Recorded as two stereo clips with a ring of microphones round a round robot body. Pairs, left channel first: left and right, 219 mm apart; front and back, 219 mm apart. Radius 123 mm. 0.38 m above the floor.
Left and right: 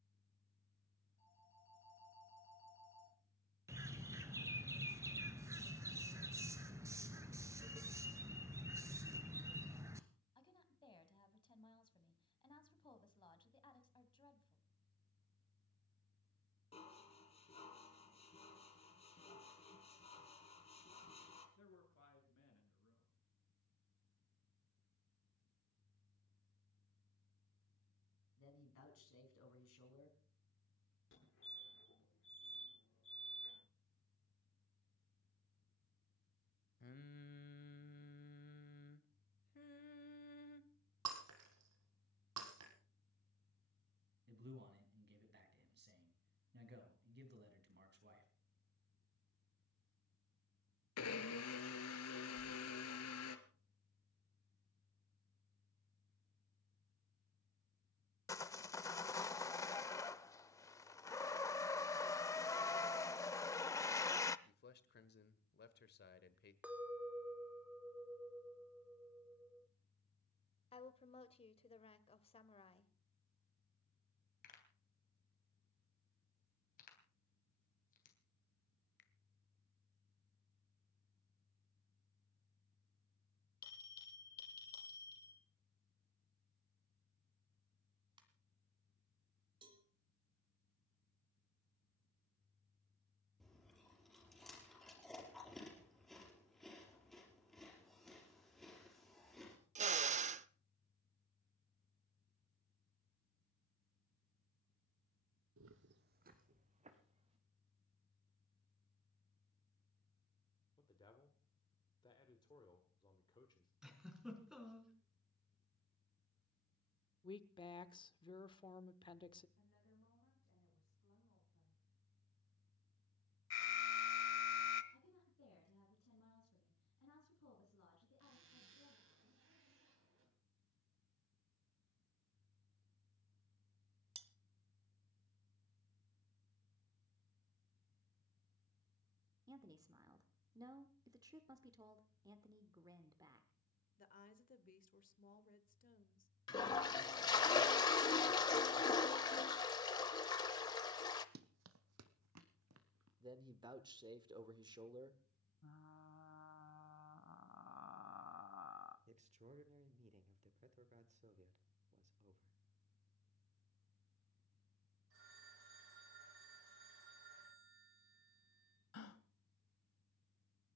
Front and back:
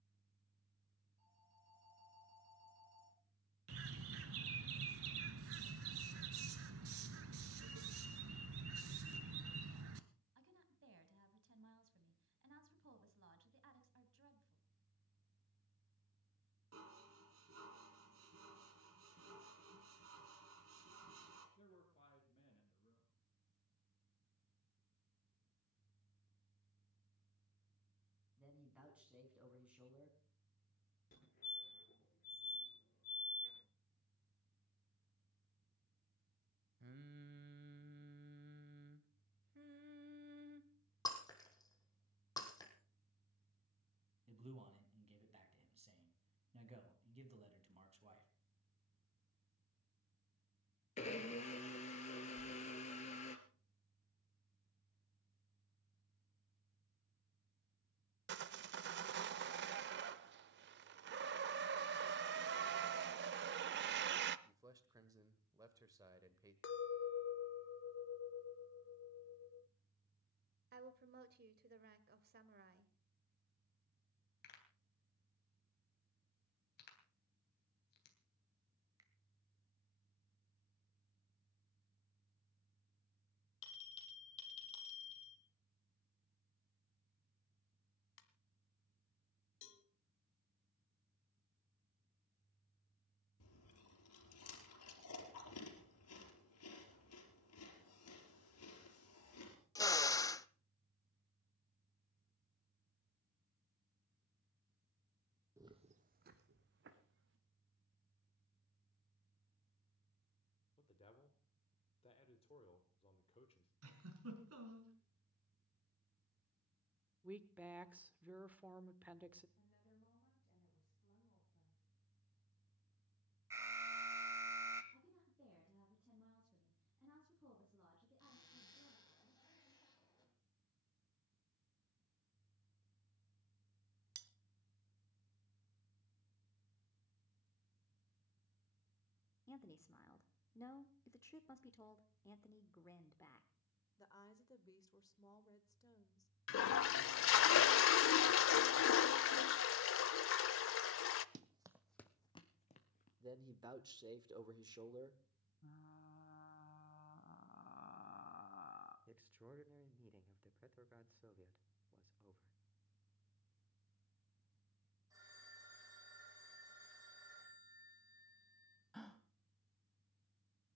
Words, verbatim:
I could not bear to have her ten miles from me, and as for Pulvis Lodge, the attics are dreadful. There were five men in the room. Then he vouchsafed over his shoulder. Hmm. Hmm. They blew on it and gave it back to him, saying, "Now go and give the letter to Mark's wife." He flushed crimson, left her side, and paid. I will promote you to the rank of samurai. What the devil? That editorial was on the coaches. Weak backs, veriform appendix. Another moment and it was flung open. I could not bear to have her ten miles from me, and as for Pulvis Lodge, the attics are dreadful. Anthony smiled. No, if the truth must be told, Anthony grinned back. The eyes of the beast were small red stones. Then he vouchsafed over his shoulder. The extraordinary meeting of the Petrograd Soviet was over.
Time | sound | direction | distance
1.2 | a phone ringing | 120° left | 5 m
3.7 | a bird | 165° right | 1.2 m
10.3 | a woman speaking | 155° left | 2.5 m
16.7 | dishes clattering | 150° left | 2.5 m
21.6 | a man speaking | 65° left | 7 m
28.4 | a man speaking | 95° left | 4.5 m
31.1 | a fire alarm | 55° left | 9.5 m
36.8 | singing | 135° left | 0.9 m
41.0 | breaking glass | 70° right | 2.5 m
44.3 | a man speaking | 120° right | 4 m
51.0 | a blender | 65° left | 1.4 m
52.4 | a whoosh | 85° left | 3.5 m
58.3 | sawing | 165° left | 0.7 m
64.5 | a man speaking | 110° left | 1.3 m
66.6 | a clink | 5° right | 0.7 m
70.7 | a woman speaking | 145° left | 1.4 m
74.4 | a pop | 40° left | 3 m
79.0 | a finger snap | 105° left | 1.6 m
83.6 | a bell | 35° left | 4 m
88.2 | a ringtone | 20° right | 1.9 m
89.6 | a cowbell | 20° right | 1.7 m
93.4 | chewing | straight ahead | 4.5 m
99.8 | a drill | 65° right | 0.5 m
105.6 | footsteps | 105° right | 1.0 m
110.8 | a man speaking | 40° left | 1.5 m
113.8 | a giggle | 175° right | 4.5 m
117.2 | a woman speaking | 110° left | 0.8 m
119.6 | a woman speaking | 55° left | 4 m
123.5 | an alarm | 105° left | 1.1 m
124.9 | a woman speaking | 95° left | 4.5 m
128.2 | a zipper | 70° right | 3.5 m
134.2 | cutlery clinking | 150° right | 0.8 m
139.5 | a woman speaking | 50° right | 1.1 m
144.0 | a woman speaking | 65° left | 1.2 m
146.5 | a toilet flushing | 20° left | 0.5 m
151.3 | running footsteps | 130° right | 0.9 m
153.2 | a man speaking | 135° right | 1.1 m
155.6 | frying | 55° left | 0.7 m
159.1 | a man speaking | 105° right | 1.1 m
165.1 | a phone ringing | 105° right | 9.5 m
168.9 | a gasp | 90° left | 1.0 m